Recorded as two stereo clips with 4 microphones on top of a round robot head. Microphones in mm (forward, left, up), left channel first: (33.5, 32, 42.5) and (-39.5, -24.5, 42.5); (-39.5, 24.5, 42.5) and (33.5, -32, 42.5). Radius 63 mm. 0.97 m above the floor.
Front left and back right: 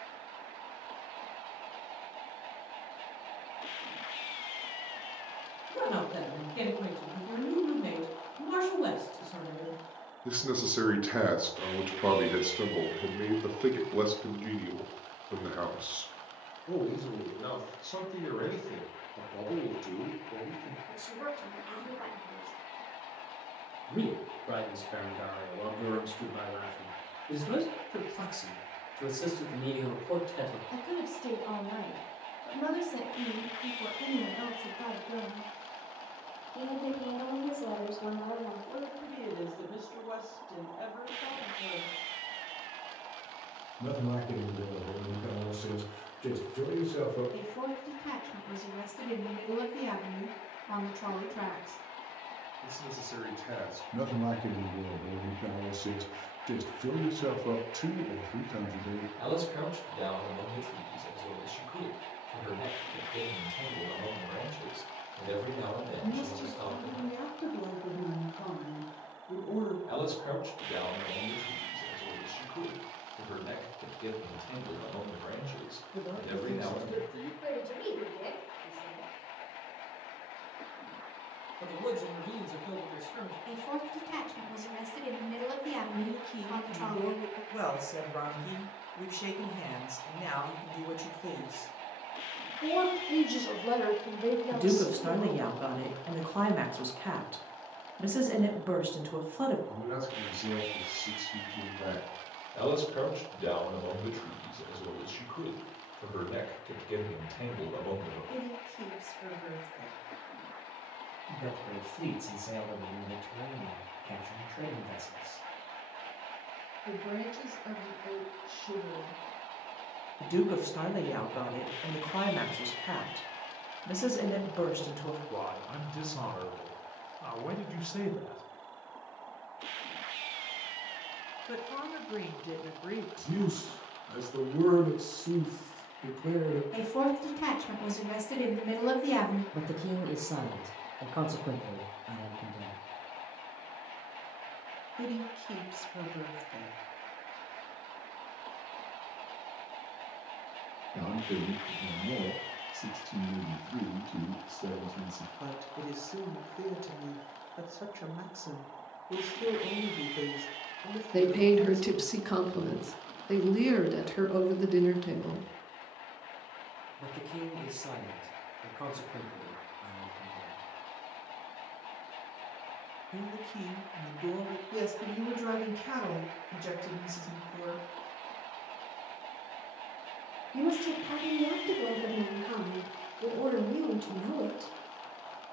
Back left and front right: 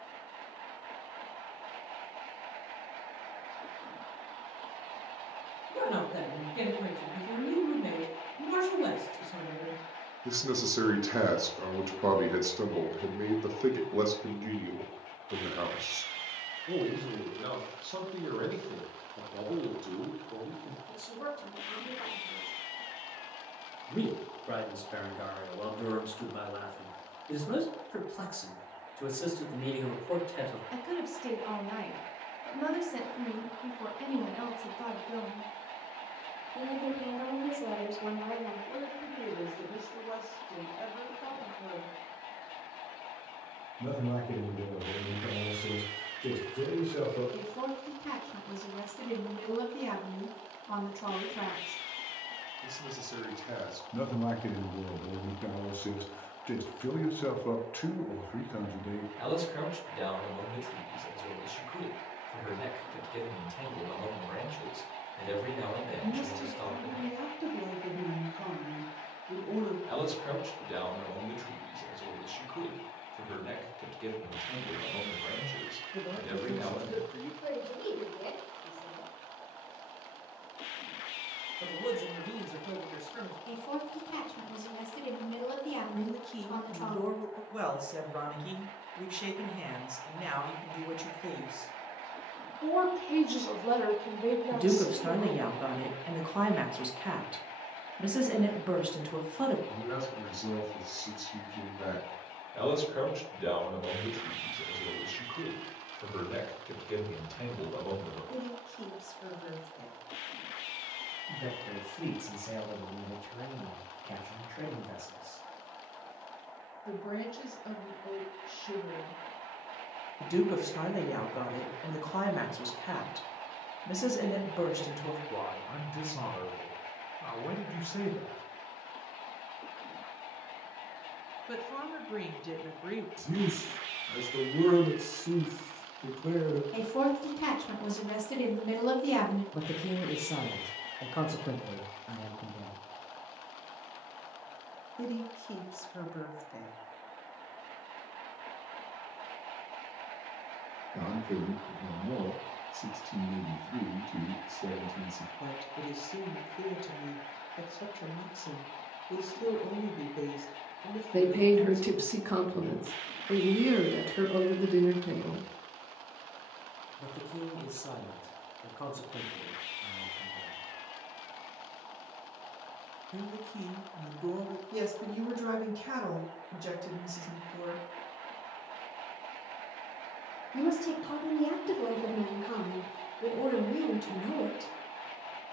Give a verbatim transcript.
Well, then, get acquainted with your new roommate, Marshall West, is her name. This necessary task, on which Bobby had stumbled, had made the thicket less congenial than the house. Oh, easily enough. Something or anything. A bubble will do, or we can put some work done before the eruption begins. Really, cried Miss Berengaria, while Durham stood by laughing. It is most perplexing to assist at the meeting of a quartet of... I could have stayed all night, but Mother sent me before anyone else had thought of going. He had been handling his letters one by one. What a pity it is that Mister Weston ever thought of her. Nothing lacking in the world, only you can all sorts. Just fill yourself up. A fourth detachment was arrested in the middle of the avenue on the trolley tracks. This necessary task. Nothing lacking in the world, only you can all sorts. Just fill yourself up two or three times a day. Alice crouched down among the trees as early as she could, for her neck kept getting entangled among the branches, and every now and then she had to stop and... reactive like of mankind. In order... Alice crouched down among the trees as early as she could, for her neck kept getting entangled among the branches, and every now and then... For you better to be here, Dick, he said. But the woods and ravines are filled with their skirmishers. A fourth detachment was arrested in the middle of the avenue on the trolley. You're well, said Ronicky. We've shaken hands, and now you can do what you please. Four pages of letter conveyed the Duke of Snarleyow got it, and the climax was capped. Missus Innet burst into a flood of... The rascal himself was six feet from back. Alice crouched down among the trees as early as she could, for her neck kept getting entangled among the... Kitty keeps for birthday. He built great fleets and sailed in the Mediterranean, capturing trading vessels. The branches of the oak shivered. The Duke of Snarleyow got it, and the climax was capped. Missus Innet burst into a... Why, I'm dishonorable. Uh, why did you say that? But Farmer Green didn't agree with... Use as the word of sooth declared... A fourth detachment was arrested in the middle of the avenue. But the king is silent, and consequently, I am condemned. Kitty keeps for birthday. Don Ferdinand Moore, sixteen eighty-three to seventeen sixty. But it is soon clear to me that such a maxim will still only be based on the... They paid her tipsy compliments. They leered at her over the dinner table. But the king is silent, and consequently, I am condemned. Turn the key, and the door will... Yes, but you were driving cattle, objected Missus McClure. You must take part in the active life of mankind in order really to know it.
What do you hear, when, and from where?
5.7 s a woman speaking: 90° left, 1.2 m
10.2 s a man speaking: 70° right, 0.7 m
16.7 s a man speaking: 10° right, 0.7 m
20.9 s a woman speaking: 120° left, 0.9 m
23.9 s a man speaking: 70° left, 1.5 m
30.7 s a woman speaking: 50° left, 1.0 m
36.5 s a woman speaking: 10° left, 0.9 m
38.7 s a woman speaking: 75° left, 2.0 m
43.8 s a man speaking: 95° left, 1.6 m
47.3 s a woman speaking: 80° left, 1.7 m
52.6 s a man speaking: 75° right, 0.9 m
53.9 s a man speaking: 155° right, 0.6 m
59.2 s a man speaking: 140° right, 1.3 m
66.0 s a woman speaking: 15° left, 0.8 m
69.9 s a man speaking: 45° left, 1.2 m
75.9 s a man speaking: 80° left, 1.4 m
77.4 s a woman speaking: 115° left, 1.2 m
81.6 s a man speaking: 85° left, 1.4 m
83.5 s a woman speaking: 125° left, 1.4 m
86.0 s a man speaking: 55° left, 0.7 m
87.5 s a man speaking: 30° left, 0.9 m
92.6 s a woman speaking: 80° left, 1.9 m
94.5 s a woman speaking: 100° right, 0.8 m
99.7 s a man speaking: 150° right, 1.1 m
102.5 s a man speaking: 50° left, 1.6 m
108.3 s a woman speaking: 95° left, 1.2 m
111.3 s a man speaking: 65° left, 1.4 m
116.8 s a woman speaking: straight behind, 0.9 m
120.2 s a woman speaking: 95° left, 0.8 m
125.3 s a man speaking: 105° left, 0.7 m
131.5 s a woman speaking: 65° left, 0.6 m
133.2 s a man speaking: 100° right, 0.8 m
136.7 s a woman speaking: 95° left, 1.1 m
139.5 s a woman speaking: straight behind, 0.5 m
145.0 s a woman speaking: 155° right, 0.6 m
150.9 s a man speaking: 95° right, 1.0 m
155.4 s a woman speaking: 155° left, 0.7 m
161.1 s a woman speaking: 55° right, 0.7 m
167.0 s a woman speaking: 160° left, 0.8 m
173.1 s a man speaking: 40° right, 0.6 m
174.7 s a woman speaking: 75° right, 0.8 m
180.5 s a woman speaking: 160° right, 0.7 m